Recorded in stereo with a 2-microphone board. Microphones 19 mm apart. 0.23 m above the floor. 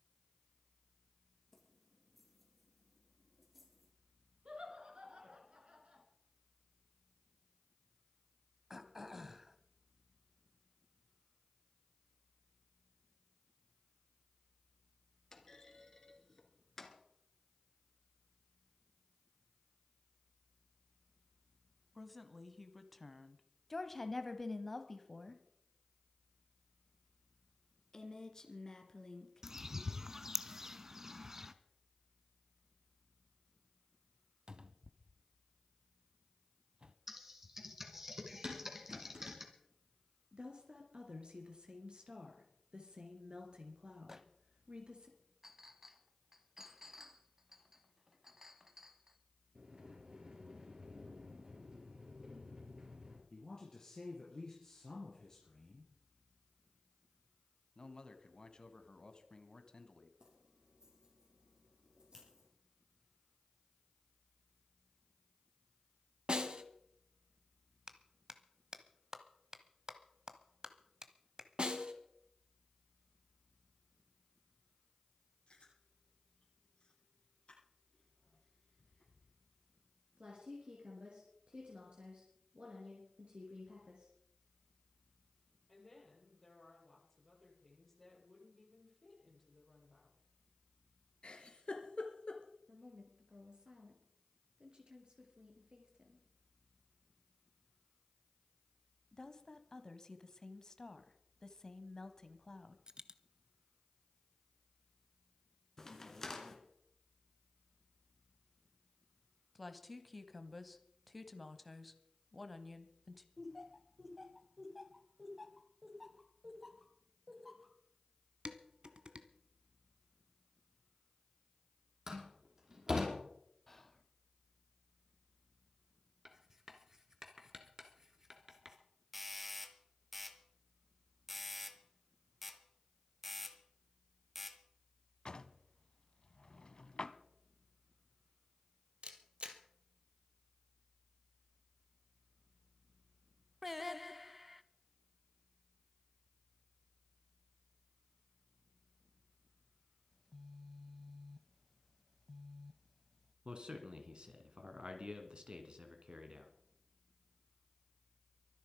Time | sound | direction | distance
1.5 | keys jangling | 5° left (ahead or behind) | 3 m
4.5 | laughter | 60° right (ahead or behind) | 4 m
8.7 | throat clearing | 15° right (ahead or behind) | 1.2 m
15.3 | a clunk | 20° left (ahead or behind) | 2 m
21.9 | a woman speaking | 5° left (ahead or behind) | 1.3 m
23.7 | a woman speaking | 15° left (ahead or behind) | 1.1 m
27.9 | a woman speaking | 35° left (ahead or behind) | 2.5 m
29.4 | a bird | 25° right (ahead or behind) | 0.9 m
34.5 | a cupboard door | 45° right (ahead or behind) | 0.8 m
37.1 | typing on a keyboard | 20° right (ahead or behind) | 2.5 m
38.4 | dishes clattering | 60° right (ahead or behind) | 5.5 m
40.3 | a woman speaking | 50° right (ahead or behind) | 4 m
44.1 | a microwave | 20° right (ahead or behind) | 0.9 m
45.4 | a clink | 20° right (ahead or behind) | 1.3 m
49.5 | a sliding door | 50° right (ahead or behind) | 5 m
53.3 | a woman speaking | 35° left (ahead or behind) | 3.5 m
57.8 | a man speaking | 45° left (ahead or behind) | 1.6 m
60.2 | keys jangling | 60° right (ahead or behind) | 6 m
62.1 | a finger snap | 15° left (ahead or behind) | 5.5 m
66.3 | a snare drum | 45° right (ahead or behind) | 1.3 m
67.9 | a clap | 30° right (ahead or behind) | 1.2 m
71.6 | a snare drum | 50° right (ahead or behind) | 1.6 m
75.5 | chewing | 65° left (ahead or behind) | 9 m
80.2 | a woman speaking | 70° right (ahead or behind) | 4 m
85.7 | a woman speaking | 20° left (ahead or behind) | 8.5 m
91.2 | a giggle | 70° left (ahead or behind) | 2.5 m
92.7 | a woman speaking | 45° right (ahead or behind) | 4.5 m
99.1 | a woman speaking | 35° left (ahead or behind) | 1.4 m
102.9 | a dropped coin | 40° right (ahead or behind) | 0.7 m
105.8 | a crack | 25° left (ahead or behind) | 3 m
109.5 | a woman speaking | 5° left (ahead or behind) | 1.3 m
113.4 | laughter | 5° right (ahead or behind) | 1.5 m
118.5 | dishes clattering | 55° right (ahead or behind) | 1.2 m
122.1 | a door slam | 35° right (ahead or behind) | 5.5 m
123.7 | whispering | 20° left (ahead or behind) | 1.0 m
126.2 | writing | 25° right (ahead or behind) | 2.0 m
129.1 | a doorbell | centre (ahead or behind) | 1.6 m
135.2 | a drawer | 45° left (ahead or behind) | 0.7 m
139.0 | a camera shutter | 60° right (ahead or behind) | 1.8 m
143.6 | singing | 5° right (ahead or behind) | 0.6 m
150.1 | a phone buzzing | 15° left (ahead or behind) | 0.7 m
153.4 | a man speaking | 50° right (ahead or behind) | 2.5 m